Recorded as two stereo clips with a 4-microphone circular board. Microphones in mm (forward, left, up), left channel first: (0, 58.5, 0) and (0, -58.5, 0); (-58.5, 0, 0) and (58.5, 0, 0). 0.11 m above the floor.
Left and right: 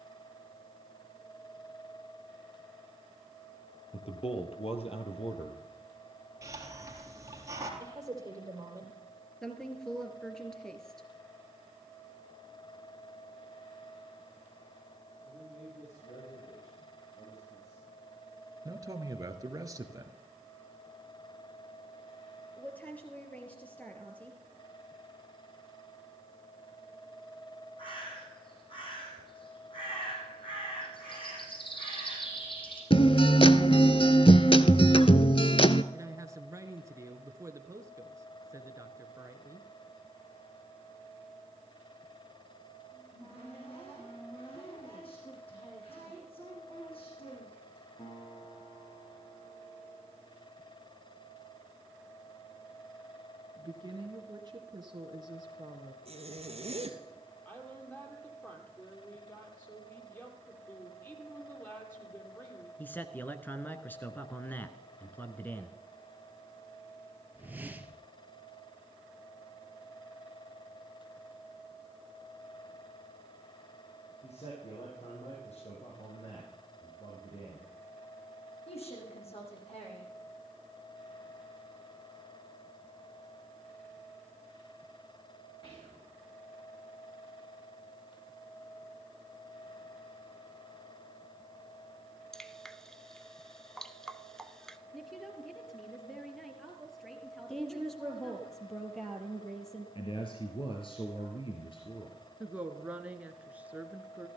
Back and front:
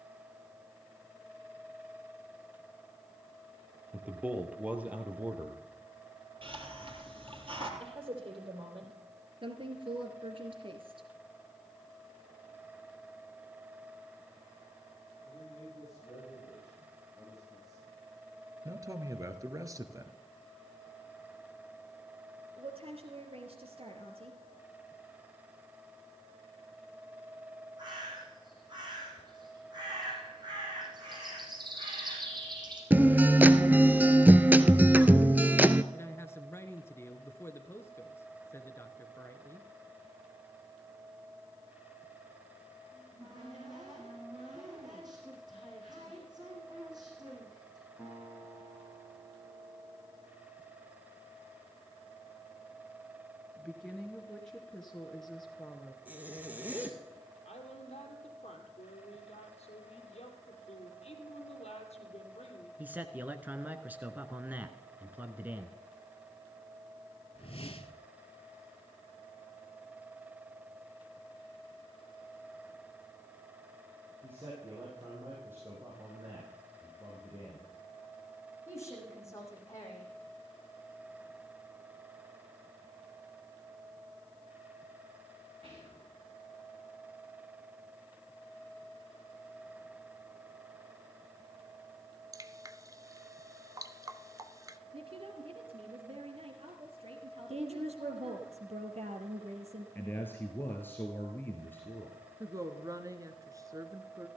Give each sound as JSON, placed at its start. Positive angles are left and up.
{"t": 3.9, "sound": "a man speaking", "azimuth_deg": 75, "distance_m": 2.0}
{"t": 6.4, "sound": "a hiss", "azimuth_deg": -30, "distance_m": 3.5}
{"t": 7.8, "sound": "a woman speaking", "azimuth_deg": -30, "distance_m": 3.5}
{"t": 9.4, "sound": "a woman speaking", "azimuth_deg": 5, "distance_m": 1.8}
{"t": 15.2, "sound": "a man speaking", "azimuth_deg": 90, "distance_m": 7.0}
{"t": 18.6, "sound": "a man speaking", "azimuth_deg": -45, "distance_m": 1.4}
{"t": 22.6, "sound": "a woman speaking", "azimuth_deg": 15, "distance_m": 3.0}
{"t": 27.8, "sound": "a bird", "azimuth_deg": 50, "distance_m": 5.5}
{"t": 32.9, "sound": "a guitar", "azimuth_deg": 70, "distance_m": 0.6}
{"t": 35.9, "sound": "a man speaking", "azimuth_deg": -130, "distance_m": 1.2}
{"t": 42.9, "sound": "a cupboard door", "azimuth_deg": 55, "distance_m": 6.0}
{"t": 48.0, "sound": "a guitar", "azimuth_deg": 100, "distance_m": 7.0}
{"t": 53.6, "sound": "a woman speaking", "azimuth_deg": -95, "distance_m": 1.4}
{"t": 56.0, "sound": "a zipper", "azimuth_deg": -75, "distance_m": 2.0}
{"t": 57.5, "sound": "a woman speaking", "azimuth_deg": 160, "distance_m": 3.0}
{"t": 62.8, "sound": "a man speaking", "azimuth_deg": 50, "distance_m": 1.1}
{"t": 67.3, "sound": "a whoosh", "azimuth_deg": -165, "distance_m": 1.0}
{"t": 74.2, "sound": "a man speaking", "azimuth_deg": 70, "distance_m": 5.5}
{"t": 78.7, "sound": "a woman speaking", "azimuth_deg": 115, "distance_m": 5.5}
{"t": 85.6, "sound": "whispering", "azimuth_deg": 40, "distance_m": 9.5}
{"t": 92.3, "sound": "dripping", "azimuth_deg": 10, "distance_m": 0.5}
{"t": 94.9, "sound": "a woman speaking", "azimuth_deg": 0, "distance_m": 2.0}
{"t": 97.5, "sound": "a woman speaking", "azimuth_deg": 5, "distance_m": 2.5}
{"t": 100.0, "sound": "a man speaking", "azimuth_deg": 110, "distance_m": 2.0}
{"t": 102.4, "sound": "a woman speaking", "azimuth_deg": -25, "distance_m": 1.3}